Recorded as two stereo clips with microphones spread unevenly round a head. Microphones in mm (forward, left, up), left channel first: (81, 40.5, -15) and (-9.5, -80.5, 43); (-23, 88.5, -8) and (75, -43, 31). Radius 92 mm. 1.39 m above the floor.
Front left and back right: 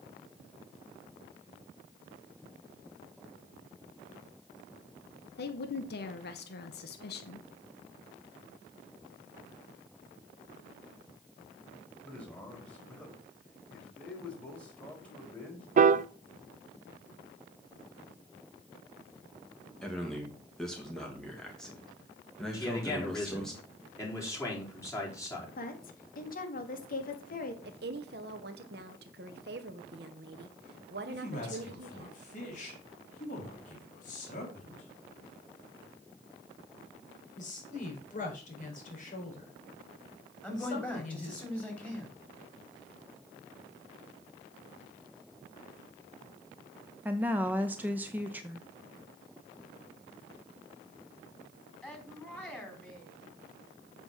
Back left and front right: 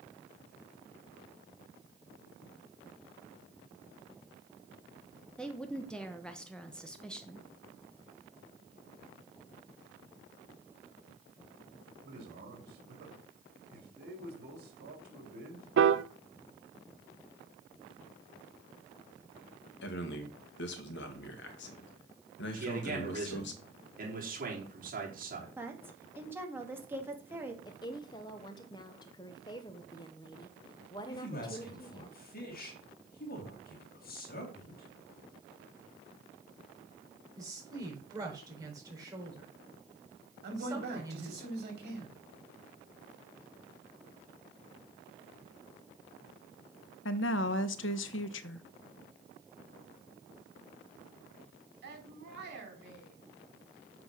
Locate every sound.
5.4 s a woman speaking: 40° left, 1.0 m
12.0 s a man speaking: 25° right, 4 m
15.8 s a piano: 80° right, 0.5 m
19.8 s a man speaking: 135° left, 1.8 m
22.5 s a man speaking: 15° right, 4.5 m
25.6 s a woman speaking: 25° left, 2 m
27.6 s a woman speaking: 165° right, 0.9 m
31.1 s a man speaking: 100° left, 3.5 m
37.4 s a woman speaking: 15° left, 4.5 m
40.4 s a man speaking: 30° right, 4 m
47.0 s a woman speaking: 160° left, 0.8 m
51.8 s a woman speaking: 30° right, 3.5 m